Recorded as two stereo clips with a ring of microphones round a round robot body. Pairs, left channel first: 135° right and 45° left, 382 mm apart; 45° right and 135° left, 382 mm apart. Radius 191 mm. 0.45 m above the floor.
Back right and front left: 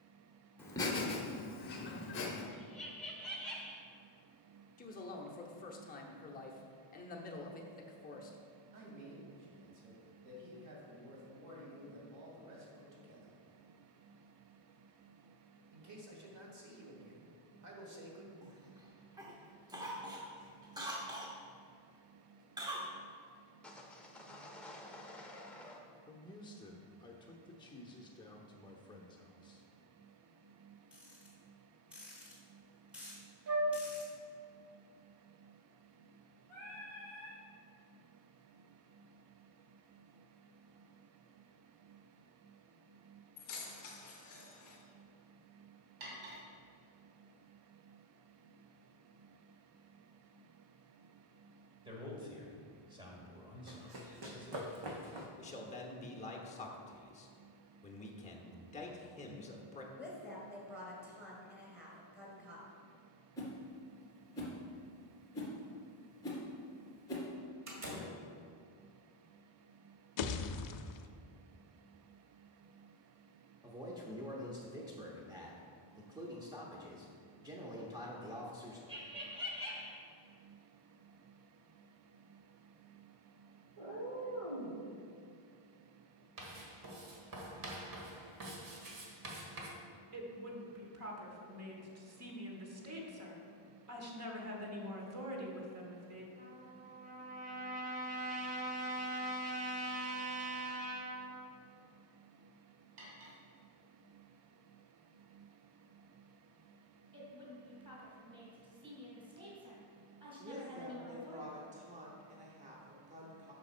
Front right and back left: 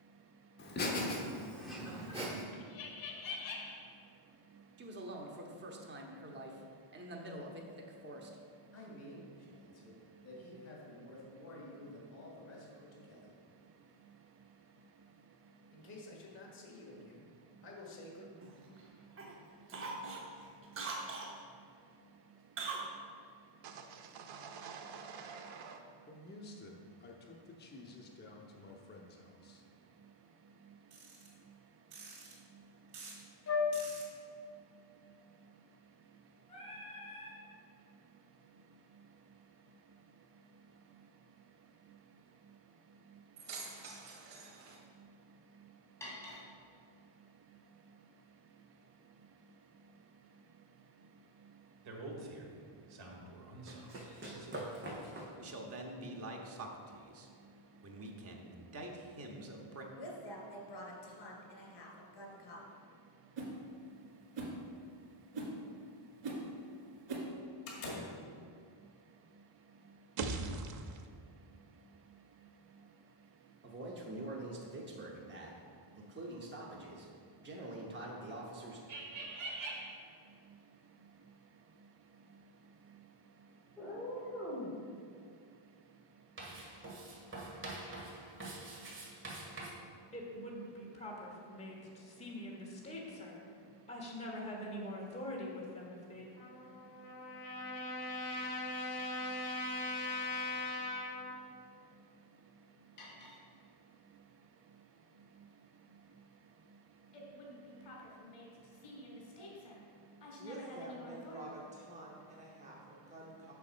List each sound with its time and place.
0.6 s laughter: 55° right, 1.0 m; by 2.4 s 165° right, 1.1 m
2.5 s laughter: 45° right, 1.3 m
4.8 s a man speaking: 175° left, 0.9 m
8.7 s a man speaking: 5° left, 2.5 m
15.7 s a man speaking: 10° left, 1.3 m
18.4 s a cough: 115° left, 0.8 m
23.6 s sawing: 140° left, 0.6 m
26.1 s a man speaking: 70° right, 0.7 m
30.9 s a rattle: 130° left, 2.5 m
33.5 s a flute: 5° left, 1.0 m
36.5 s singing: 30° left, 3 m
43.4 s keys jangling: 170° left, 1.9 m
46.0 s cutlery clinking: 40° left, 2 m
51.9 s a man speaking: 120° left, 1.6 m
53.7 s running footsteps: 80° left, 1.5 m; by 55.3 s 70° left, 2.5 m
55.4 s a man speaking: 160° left, 1.0 m
59.9 s a woman speaking: 40° right, 2.5 m
63.4 s a whoosh: 145° left, 2.0 m
67.7 s a door slam: straight ahead, 1.9 m
70.2 s a pop: 175° right, 0.5 m
73.6 s a man speaking: 115° left, 0.9 m
78.9 s laughter: 115° left, 1.6 m
83.8 s a cat meowing: 50° left, 2.5 m
86.4 s writing: 75° left, 1.6 m
90.1 s a woman speaking: 20° left, 1.5 m
96.4 s a trumpet: 25° right, 1.7 m
103.0 s cutlery clinking: 20° left, 2.5 m
107.1 s a woman speaking: 30° right, 3 m
110.4 s a woman speaking: 90° left, 0.9 m